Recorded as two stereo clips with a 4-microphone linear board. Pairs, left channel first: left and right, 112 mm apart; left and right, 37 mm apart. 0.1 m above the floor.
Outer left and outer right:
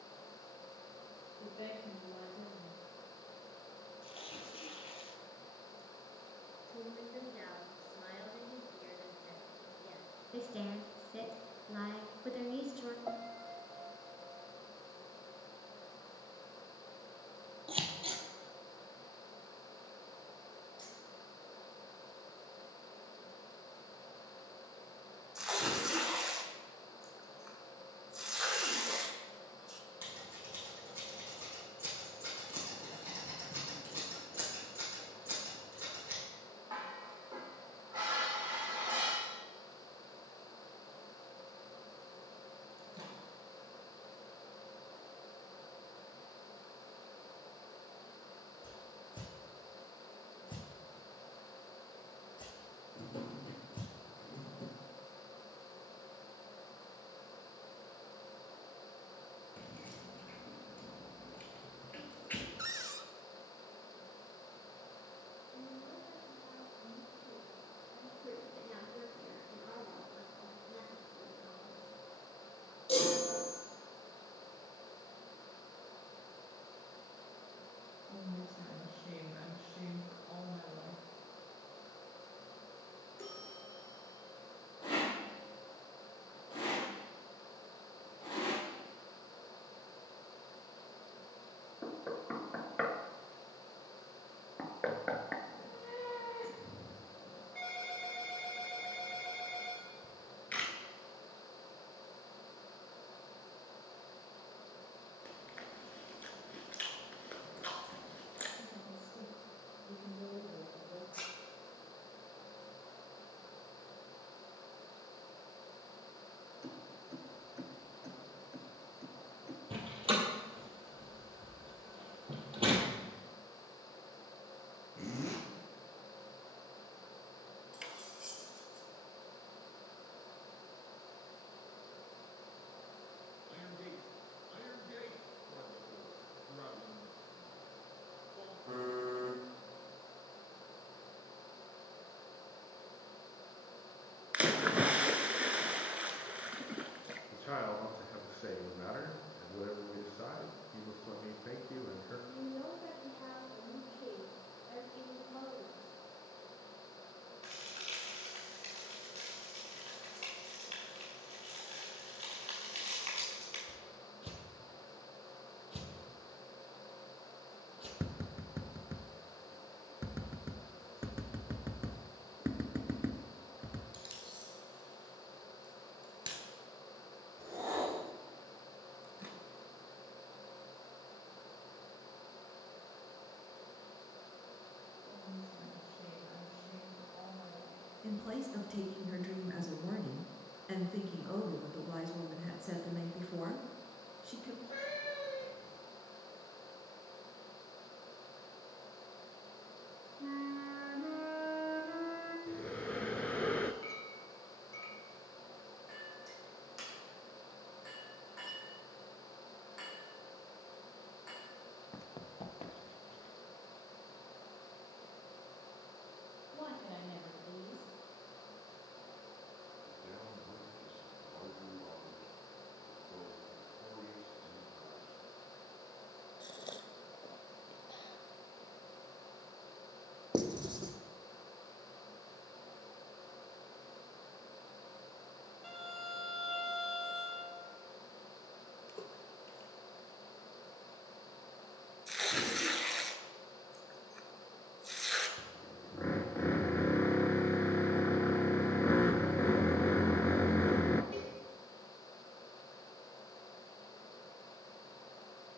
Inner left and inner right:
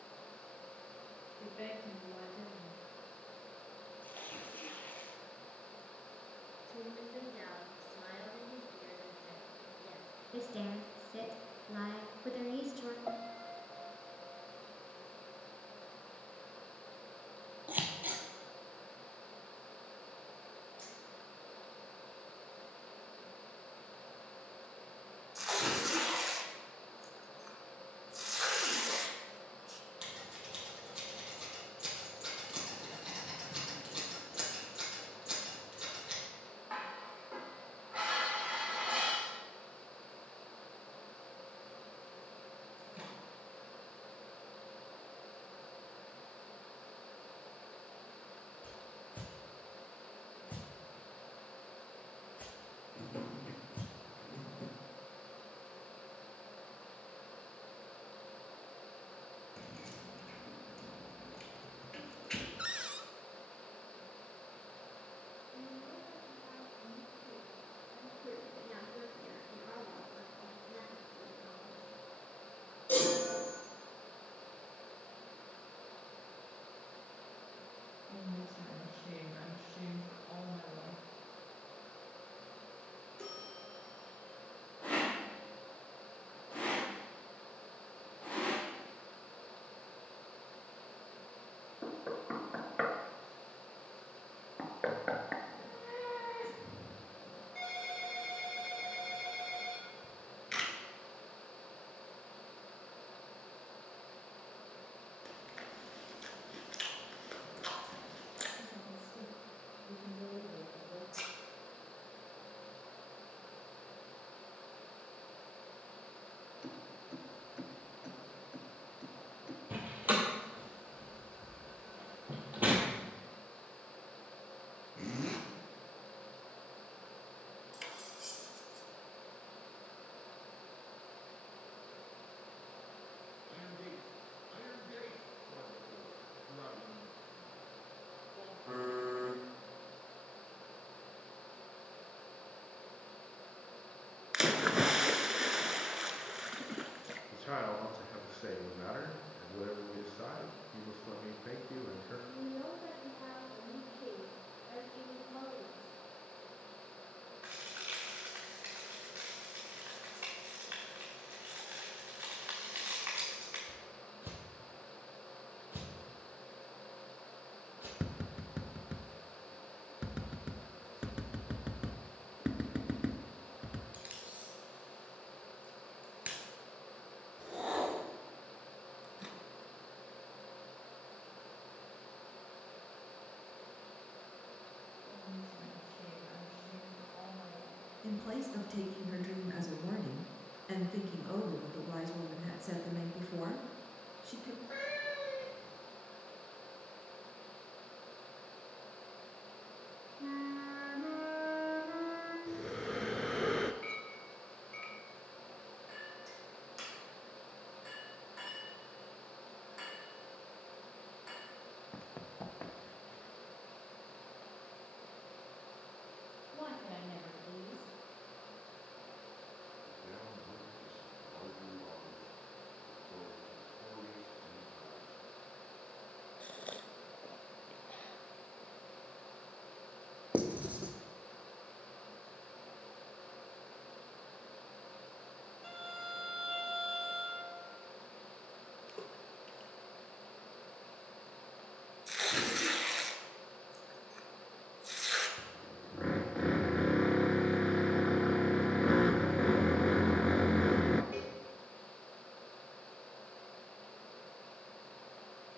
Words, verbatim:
Beperken duvarda mı? To limit them down, smile in his ear and say, yes. They stand, sit, lie, with their knees joined. Ashamed. I'm ashamed for all my life. You can go over there and look. Iron Gate! Iron Gate! cried the horse, growling. The child ought to have a say in the matter, and whatever we decide, you must let me thank you and her. You know that we have a new king as in the parliament. In place of taking her dream as a warning and thinking over what the wise woman had said the night before, she took Why can I never please? Down went the larger robbers, with both notorious and powers.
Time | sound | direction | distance
1.4 | a woman speaking | 45° left (ahead or behind) | 2.0 m
4.0 | tearing paper | 60° left (ahead or behind) | 0.8 m
6.7 | a woman speaking | 10° left (ahead or behind) | 1.7 m
10.3 | a woman speaking | 5° right (ahead or behind) | 1.3 m
13.1 | a piano | 20° right (ahead or behind) | 0.7 m
17.7 | scissors | 60° right (ahead or behind) | 1.2 m
20.8 | keys jangling | 40° left (ahead or behind) | 2.5 m
25.4 | tearing paper | 5° right (ahead or behind) | 1.3 m
30.0 | scissors | 20° right (ahead or behind) | 4 m
36.7 | dishes clattering | 40° right (ahead or behind) | 4 m
42.8 | a microwave | 35° right (ahead or behind) | 1.9 m
48.6 | a whoosh | 45° left (ahead or behind) | 1.8 m
53.0 | a drawer | 45° left (ahead or behind) | 1.2 m
59.6 | keys jangling | 15° left (ahead or behind) | 1.3 m
62.6 | a cupboard door | 30° right (ahead or behind) | 0.5 m
65.5 | a woman speaking | 40° left (ahead or behind) | 4.5 m
68.2 | a woman speaking | 5° left (ahead or behind) | 3 m
72.9 | a chime | 65° left (ahead or behind) | 3 m
78.1 | a woman speaking | 5° right (ahead or behind) | 1.7 m
83.2 | a bell | 20° left (ahead or behind) | 1.7 m
84.8 | a rattle | 50° left (ahead or behind) | 4 m
91.8 | knocking | 10° left (ahead or behind) | 0.9 m
95.5 | a cat meowing | 50° left (ahead or behind) | 4.5 m
97.5 | a ringtone | 10° left (ahead or behind) | 3.5 m
100.0 | a camera shutter | 15° left (ahead or behind) | 1.4 m
105.2 | chewing | 15° left (ahead or behind) | 1.4 m
108.6 | a woman speaking | 20° right (ahead or behind) | 2 m
111.1 | a thud | 15° left (ahead or behind) | 2 m
116.6 | keys jangling | 25° right (ahead or behind) | 0.9 m
119.7 | a door slam | 55° right (ahead or behind) | 2 m
125.0 | a zipper | 25° left (ahead or behind) | 1.7 m
127.7 | cutlery clinking | 5° right (ahead or behind) | 1.3 m
133.5 | a man speaking | 5° right (ahead or behind) | 1.6 m
138.7 | typing on a keyboard | 55° right (ahead or behind) | 4 m
144.3 | a splash | 15° right (ahead or behind) | 0.7 m
147.3 | a man speaking | 20° left (ahead or behind) | 1.5 m
152.3 | a woman speaking | 20° left (ahead or behind) | 3.5 m
157.4 | a crack | 85° right | 3 m
163.7 | a whoosh | 70° right (ahead or behind) | 1.3 m
168.0 | tapping | 25° right (ahead or behind) | 0.6 m
173.9 | tape being pulled | 45° right (ahead or behind) | 1.4 m
177.4 | a whoosh | 25° right (ahead or behind) | 1.9 m
179.0 | a microwave | 20° right (ahead or behind) | 1.0 m
185.1 | a woman speaking | 45° right (ahead or behind) | 3 m
188.0 | a woman speaking | 5° right (ahead or behind) | 1.5 m
194.6 | a cat meowing | 75° left (ahead or behind) | 4 m
200.2 | a flute | 20° right (ahead or behind) | 1.6 m
202.5 | breathing | 15° left (ahead or behind) | 0.5 m
203.8 | a clink | 35° left (ahead or behind) | 0.9 m
205.9 | a clink | 5° right (ahead or behind) | 3.5 m
211.9 | running footsteps | 20° left (ahead or behind) | 0.7 m
216.5 | a woman speaking | 45° left (ahead or behind) | 2.5 m
219.8 | a man speaking | 10° right (ahead or behind) | 3 m
226.4 | a gasp | 45° left (ahead or behind) | 0.5 m
230.3 | writing | 45° right (ahead or behind) | 1.0 m
235.6 | a violin | centre (ahead or behind) | 1.0 m
238.9 | a splash | 25° left (ahead or behind) | 0.9 m
242.1 | tearing paper | centre (ahead or behind) | 0.8 m
245.4 | a drill | 20° left (ahead or behind) | 0.5 m
251.1 | a cowbell | 60° right (ahead or behind) | 3 m